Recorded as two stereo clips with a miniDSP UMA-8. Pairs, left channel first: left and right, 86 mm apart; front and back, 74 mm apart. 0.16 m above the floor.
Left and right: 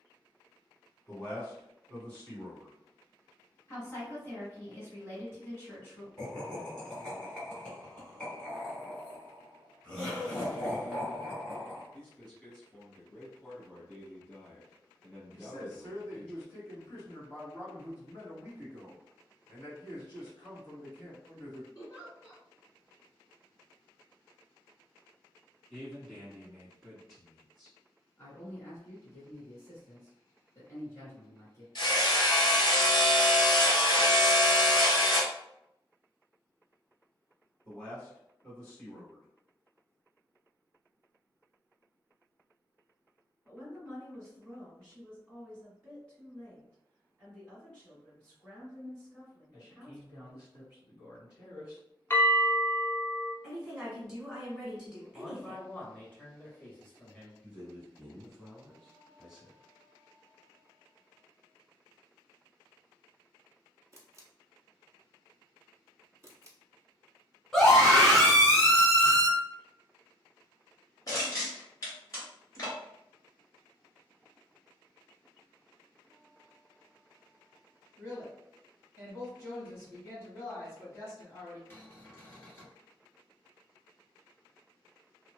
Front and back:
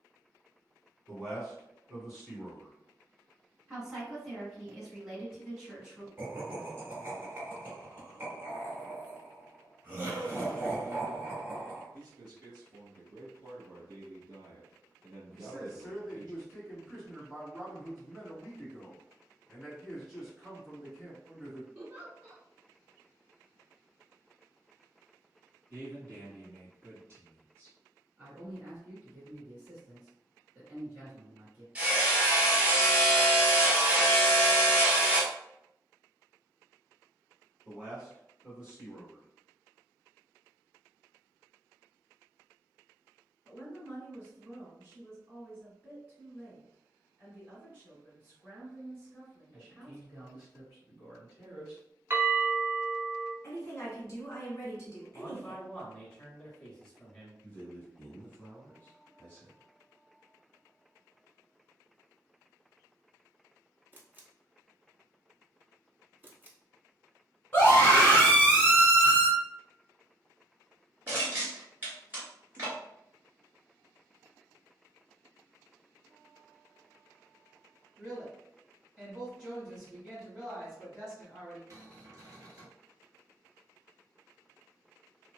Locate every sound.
1.1 s a man speaking: 95° left, 1.5 m
3.7 s a woman speaking: 105° left, 1.4 m
6.2 s laughter: 155° left, 1.5 m
11.9 s a man speaking: 160° left, 1.9 m
15.3 s a man speaking: 105° left, 1.8 m
21.8 s a giggle: 125° left, 1.4 m
25.7 s a man speaking: 175° left, 1.9 m
28.2 s a man speaking: 125° left, 1.9 m
31.8 s hammering: 110° left, 0.7 m
37.6 s a man speaking: 120° left, 1.5 m
43.5 s a woman speaking: 155° left, 1.9 m
49.5 s a man speaking: 105° left, 2.0 m
52.1 s a bell: 140° left, 0.6 m
53.4 s a woman speaking: straight ahead, 1.2 m
55.1 s a man speaking: 55° left, 1.0 m
57.4 s a man speaking: 15° right, 1.1 m
63.9 s a camera shutter: 130° right, 0.5 m
67.5 s a scream: 15° left, 1.3 m
71.1 s crushing: 125° left, 1.5 m
78.0 s a woman speaking: 95° left, 1.7 m
81.7 s a cupboard door: 145° left, 1.3 m